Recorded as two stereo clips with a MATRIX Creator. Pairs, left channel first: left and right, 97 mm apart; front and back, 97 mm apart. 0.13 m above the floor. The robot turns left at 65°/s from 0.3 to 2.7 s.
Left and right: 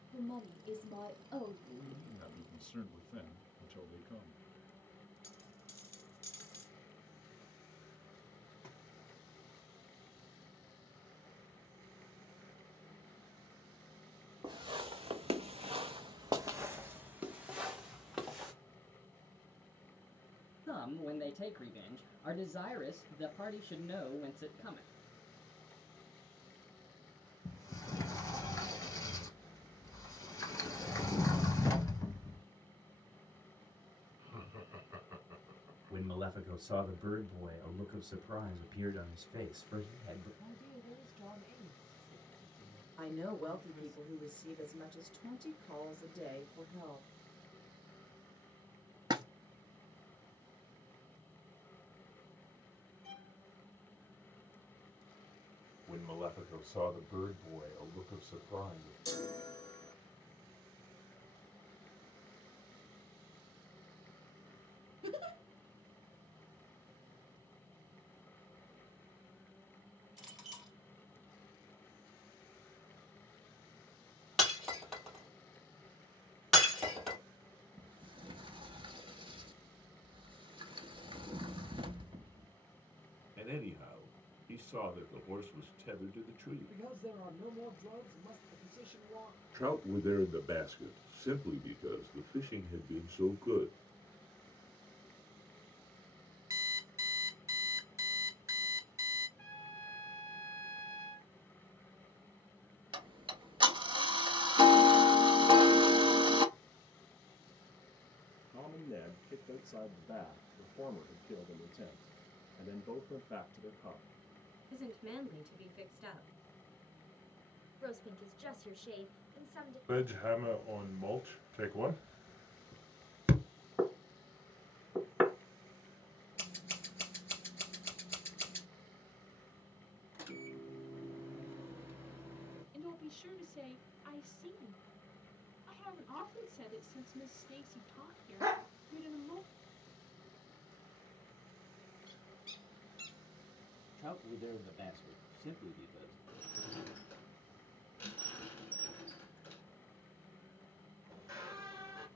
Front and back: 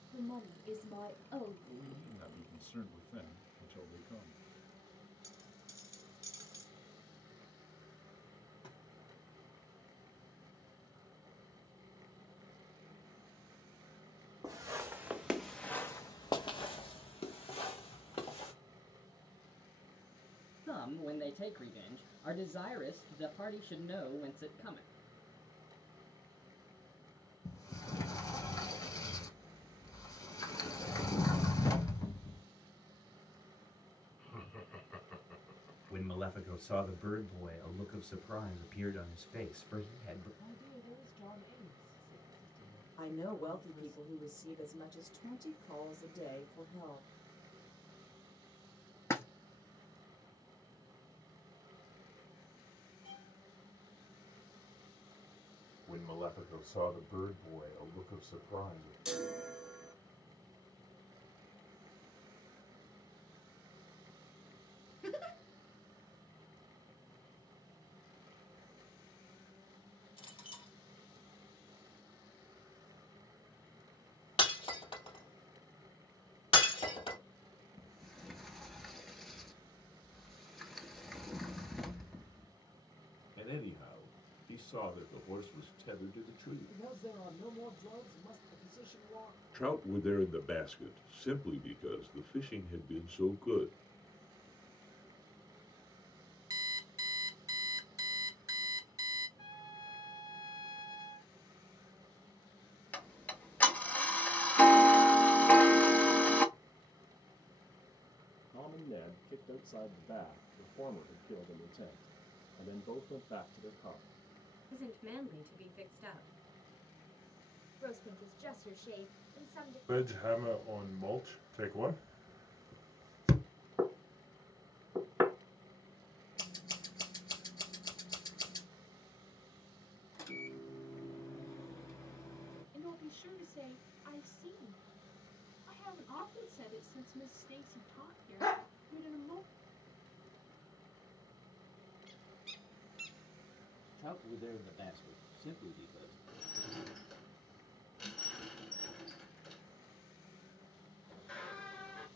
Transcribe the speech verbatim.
Money is my own. We need not be concerned with them until they come. Some, when they take revenge, are desirous the party should know whence it cometh. When Malefico saw the bird boy, a look of surprise appeared on his face, for he had... My dear, there is John Ace. I know wealthy people who receive as much as twenty calls a day for help. When Malefico saw the bird boy, a look of surprise appeared. And anyhow, he saw that the horse was tethered to the tree. Because there are no more drugs, must the physician walk? Trout were there in the basket, simply because the fishing had been so good. Tom and Ned picked outside the bath the former had killed in the tent, and then both went back to their car. Isn't manly to be fixed up. Rose pink is just your shade. In some sledgehammer on mulch. Take one. And I'll be sure to say, I see. I haven't often said it since Miss Stacy taught here, but in a moment. Trout were there in the basket, simply because...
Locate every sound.
0.1 s a woman speaking: 130° left, 2.5 m; by 1.6 s 50° left, 2.5 m
1.7 s a man speaking: 90° left, 1.2 m; by 4.4 s 25° left, 1.2 m
5.2 s a dropped coin: 145° left, 0.9 m
8.6 s a splash: 20° left, 2 m
14.4 s footsteps: 125° right, 0.9 m; by 18.5 s straight ahead, 1.8 m
20.7 s a man speaking: 40° left, 1.6 m
27.4 s a sliding door: 40° left, 1.2 m
34.2 s laughter: 65° right, 1.9 m
35.9 s a man speaking: 75° right, 1.5 m
40.4 s a woman speaking: 5° left, 3 m
43.0 s a woman speaking: 10° left, 1.4 m
49.1 s a splash: 55° right, 0.8 m
53.0 s a violin: 5° left, 2 m
55.9 s a man speaking: 5° right, 3 m
59.0 s a chime: 100° left, 0.7 m
65.0 s a giggle: 85° right, 0.6 m
70.2 s a clink: straight ahead, 2 m
74.4 s breaking glass: straight ahead, 2.5 m
77.8 s a sliding door: 90° right, 0.7 m
83.4 s a man speaking: 20° right, 2.5 m
86.7 s a man speaking: 15° right, 2.5 m
89.5 s a man speaking: 75° right, 1.3 m
96.5 s an alarm clock: 135° right, 0.7 m
99.4 s a trumpet: 15° left, 2.5 m
102.9 s ticking: 70° right, 0.6 m
108.5 s a man speaking: 20° left, 2.5 m
114.7 s a woman speaking: 150° right, 1.5 m
117.8 s a woman speaking: straight ahead, 1.3 m
119.9 s hammering: 145° right, 1.0 m
123.8 s knocking: 150° right, 0.8 m
126.4 s scissors: 30° left, 2 m
130.1 s a microwave: 35° right, 1.1 m
132.7 s a woman speaking: 10° left, 1.5 m
138.4 s a dog barking: 40° right, 0.7 m
142.1 s a bird: 90° right, 1.2 m
144.0 s a man speaking: 5° left, 3 m
146.3 s dishes clattering: 75° left, 0.9 m
151.1 s a squeak: 70° right, 1.1 m